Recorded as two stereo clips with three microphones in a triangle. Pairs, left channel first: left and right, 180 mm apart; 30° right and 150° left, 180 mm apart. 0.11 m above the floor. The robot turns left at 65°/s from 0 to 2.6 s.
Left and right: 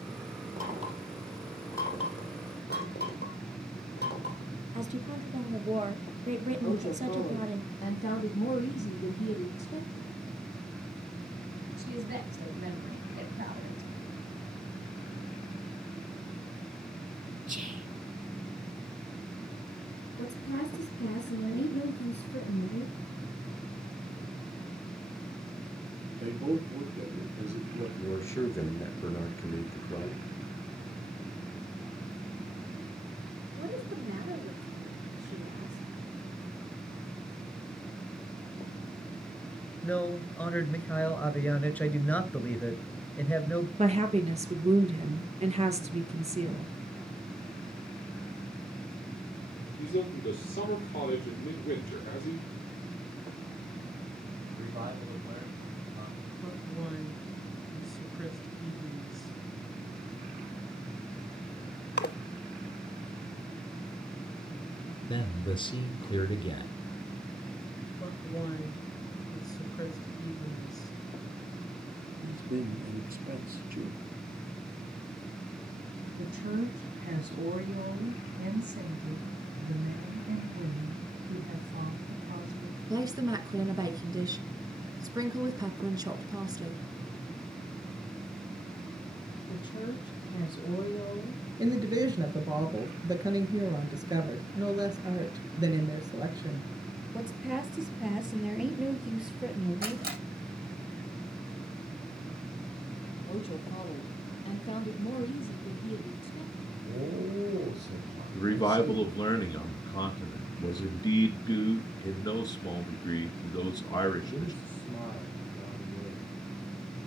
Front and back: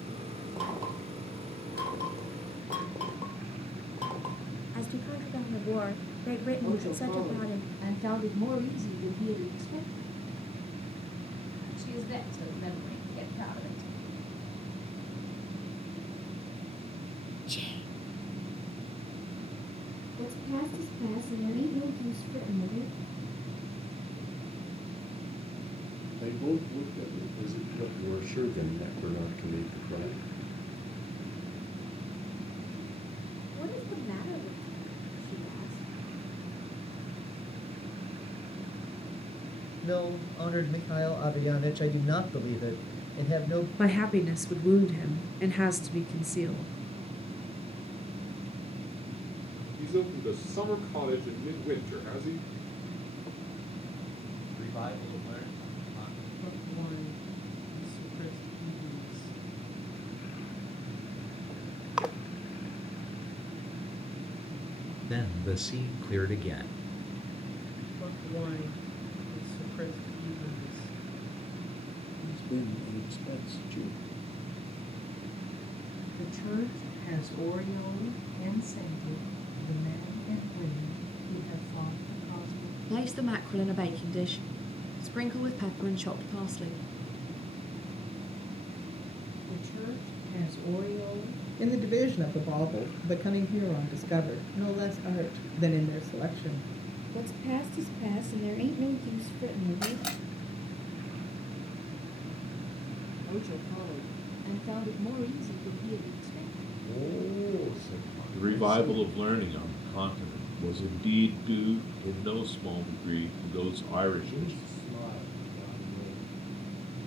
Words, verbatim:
As to conquer the war, Great Britain took such a pardon and found it more easy than he had expected. She is vexed at the memory, yet proud of it. Jane. What's past is past, and there ain't no use for another. They both looked at it as if what you were sure then that Bernard can make the play. What is the matter with her? She asked. No, honored Mikhail Avianich, I do not believe it, and have no... My happiness would wound him, and has to be concealed. He's opened a summer cottage in midwinter, has he? Revival of where? One, suppressed evenings. Then the scene cleared again. Buck wine with suppressed evenings. He's been an expense, Jew. The church has aureoled and sainted the men and women who have fought the cosmic. Place the mackerel in a baking dish. Sprinkle with pepper and chopped parsley. The church has aureoled. In the division of the bauble, the cunning Huron discovered no less art than in their selection. What's past is past, and there ain't no use for it no more. Ocho followed, and found it more easy than he had expected. Oh, the revival of learning on the continent was indeed due in no small degree to those Irishmen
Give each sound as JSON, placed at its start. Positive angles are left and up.
{"t": 0.6, "sound": "knocking", "azimuth_deg": -120, "distance_m": 3.0}
{"t": 4.7, "sound": "a woman speaking", "azimuth_deg": -105, "distance_m": 1.4}
{"t": 6.6, "sound": "a woman speaking", "azimuth_deg": 140, "distance_m": 5.5}
{"t": 11.8, "sound": "a woman speaking", "azimuth_deg": -70, "distance_m": 6.5}
{"t": 17.5, "sound": "whispering", "azimuth_deg": -120, "distance_m": 3.0}
{"t": 20.2, "sound": "a woman speaking", "azimuth_deg": 95, "distance_m": 3.5}
{"t": 26.2, "sound": "a man speaking", "azimuth_deg": -140, "distance_m": 3.5}
{"t": 28.0, "sound": "a man speaking", "azimuth_deg": 160, "distance_m": 2.0}
{"t": 33.5, "sound": "a woman speaking", "azimuth_deg": -90, "distance_m": 6.5}
{"t": 39.8, "sound": "a man speaking", "azimuth_deg": 15, "distance_m": 1.3}
{"t": 43.8, "sound": "a woman speaking", "azimuth_deg": -120, "distance_m": 1.9}
{"t": 49.8, "sound": "a man speaking", "azimuth_deg": 125, "distance_m": 8.0}
{"t": 54.5, "sound": "a man speaking", "azimuth_deg": -115, "distance_m": 5.0}
{"t": 56.4, "sound": "a woman speaking", "azimuth_deg": 5, "distance_m": 1.7}
{"t": 62.0, "sound": "a splash", "azimuth_deg": 65, "distance_m": 0.6}
{"t": 65.1, "sound": "a man speaking", "azimuth_deg": 65, "distance_m": 1.4}
{"t": 68.0, "sound": "a woman speaking", "azimuth_deg": 45, "distance_m": 1.6}
{"t": 72.2, "sound": "a man speaking", "azimuth_deg": -80, "distance_m": 2.0}
{"t": 76.2, "sound": "a woman speaking", "azimuth_deg": -65, "distance_m": 5.0}
{"t": 82.9, "sound": "a woman speaking", "azimuth_deg": -130, "distance_m": 1.4}
{"t": 89.5, "sound": "a woman speaking", "azimuth_deg": 150, "distance_m": 3.5}
{"t": 91.6, "sound": "a woman speaking", "azimuth_deg": -145, "distance_m": 2.0}
{"t": 97.1, "sound": "a woman speaking", "azimuth_deg": -175, "distance_m": 1.9}
{"t": 99.8, "sound": "a camera shutter", "azimuth_deg": -115, "distance_m": 5.0}
{"t": 103.3, "sound": "a woman speaking", "azimuth_deg": 130, "distance_m": 1.5}
{"t": 106.8, "sound": "a man speaking", "azimuth_deg": -75, "distance_m": 5.0}
{"t": 108.3, "sound": "a man speaking", "azimuth_deg": 135, "distance_m": 1.3}
{"t": 114.3, "sound": "a man speaking", "azimuth_deg": 165, "distance_m": 2.0}